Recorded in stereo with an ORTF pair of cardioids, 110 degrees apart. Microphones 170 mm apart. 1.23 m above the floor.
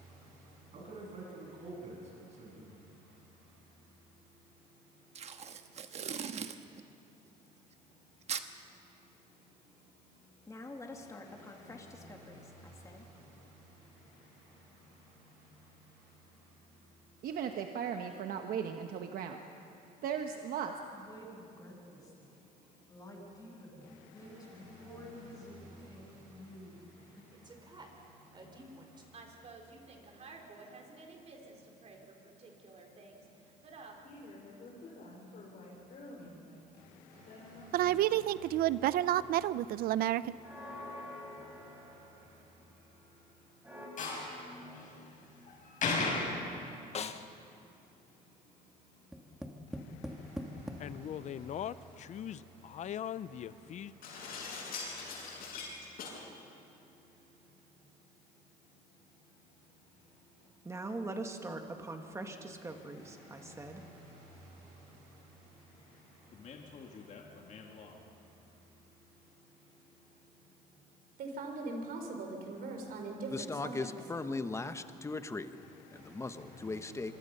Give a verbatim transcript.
How can I fight to the coal pits? Now let us start upon fresh discoveries, I said. Even if they fire me for not waiting until we ground. There's lots. It's a cut, a depoint. I suppose you think a hired boy hasn't any business to pray for particular things, but up here we're good on for right early. But I really think that you had better not meddle with little American. Will they not choose Ion the Ephesian? Now let us start upon fresh discoveries, I said. The man told you that, the man lied. They found it impossible to converse on indifferent. The stock is firmly lashed to a tree, and the muzzle to a stake.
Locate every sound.
0.7 s a man speaking: 50° right, 9.5 m; by 2.8 s 45° right, 8 m
5.2 s tape being pulled: 45° right, 1.3 m
10.5 s a woman speaking: 20° left, 2.5 m
17.2 s a woman speaking: 65° right, 1.2 m
20.9 s a woman speaking: 25° left, 9.5 m
27.3 s a woman speaking: 30° right, 5 m
29.1 s a woman speaking: 45° right, 4.5 m
34.0 s a woman speaking: 50° left, 5 m
37.7 s a woman speaking: 70° right, 0.6 m
40.4 s a bell: 10° right, 6.5 m
44.0 s a door slam: 55° left, 7 m
47.0 s a snare drum: 45° left, 1.1 m
49.1 s tapping: 5° right, 2 m
50.8 s a man speaking: 50° left, 0.7 m
54.0 s dishes clattering: 65° left, 8 m
60.6 s a woman speaking: 20° right, 2.5 m
66.3 s a man speaking: 50° left, 2.5 m
71.2 s a woman speaking: 65° right, 4.5 m
73.3 s a man speaking: 15° left, 1.1 m